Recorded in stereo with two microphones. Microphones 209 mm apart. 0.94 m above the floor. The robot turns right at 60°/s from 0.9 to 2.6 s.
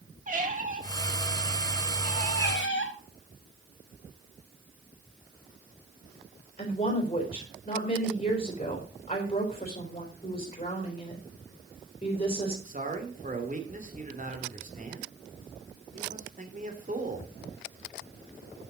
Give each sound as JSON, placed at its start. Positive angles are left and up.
{"t": 0.3, "sound": "a squeak", "side_deg": -40, "distance_m": 1.4}
{"t": 6.6, "sound": "a woman speaking", "side_deg": 25, "distance_m": 4.0}
{"t": 12.7, "sound": "a man speaking", "side_deg": -40, "distance_m": 2.5}